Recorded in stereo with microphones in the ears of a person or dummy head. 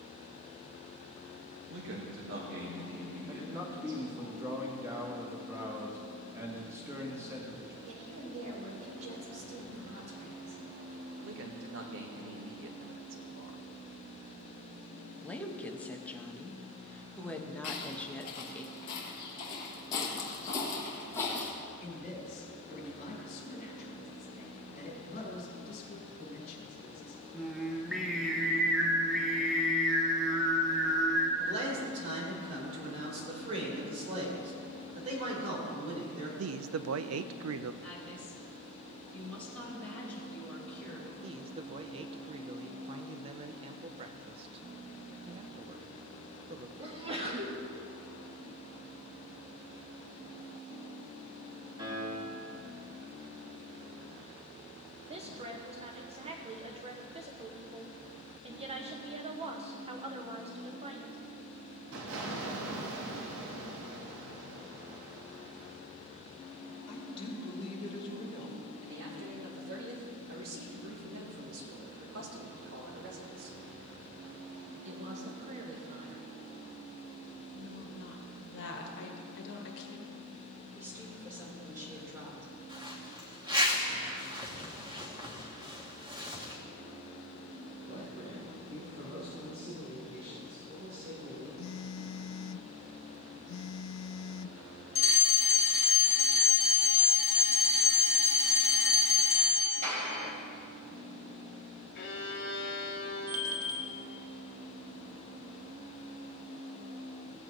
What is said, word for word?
Look at it not being Let it not be from drawing down of the brows and stirring the center. There were pictures of student hot springs. Wiccan did not gain any immediate benefits of the law. Lambkin, said Johnny, who had not as yet been in this, we find a supernatural thing, and it blows discrete dimensions. At last the time had come to announce the freeing of the slaves, that they might go on living their these the boy ate greedily. Agnes, you must not imagine you are cured. These the boy ate greedily, finding them an ample breakfast. And afterward, the report. This dread was not exactly a dread of physical evil, and yet I should be at a loss how otherwise to define it. I do believe it is real. In the afternoon of the thirtieth, I received a brief note from the school requesting me to call on the residence. It was a prayer time. No, not that. I, I don't, I can't be stupid for something she had dropped.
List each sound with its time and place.
1.7 s a man speaking: 65° right (ahead or behind), 1.4 m; by 4.3 s 80° right, 2.5 m
3.3 s a man speaking: 15° right (ahead or behind), 1.7 m
7.8 s a woman speaking: 40° right (ahead or behind), 4 m
11.2 s a man speaking: 70° right (ahead or behind), 1.3 m
15.2 s a woman speaking: 10° left (ahead or behind), 1.0 m
17.6 s footsteps: 35° left (ahead or behind), 4.5 m; by 21.5 s 10° left (ahead or behind), 2.5 m
21.8 s a man speaking: 40° left (ahead or behind), 4 m
27.3 s singing: centre (ahead or behind), 0.8 m
31.4 s a man speaking: 35° right (ahead or behind), 4.5 m
36.4 s a man speaking: 75° right (ahead or behind), 0.6 m
37.8 s a woman speaking: 10° left (ahead or behind), 5 m
41.2 s a man speaking: 30° right (ahead or behind), 0.6 m
46.8 s a sneeze: 30° right (ahead or behind), 1.6 m
51.8 s a piano: 25° right (ahead or behind), 3.5 m
55.1 s a woman speaking: 30° right (ahead or behind), 1.2 m
61.9 s an explosion: 85° right, 1.4 m
66.9 s a woman speaking: 30° left (ahead or behind), 3.5 m
68.8 s a man speaking: 75° right (ahead or behind), 3 m
74.8 s a woman speaking: 40° right (ahead or behind), 1.5 m
77.5 s a woman speaking: 60° left (ahead or behind), 1.7 m
80.8 s a woman speaking: 15° right (ahead or behind), 4 m
82.7 s a zipper: 25° right (ahead or behind), 1.4 m
87.8 s a man speaking: 30° right (ahead or behind), 4 m
91.6 s a phone buzzing: 80° left, 0.5 m
95.0 s a fire alarm: 20° left (ahead or behind), 2 m
99.8 s a clap: 45° right (ahead or behind), 4 m
102.0 s a violin: 50° left (ahead or behind), 1.1 m
103.3 s a bell: 50° right (ahead or behind), 1.2 m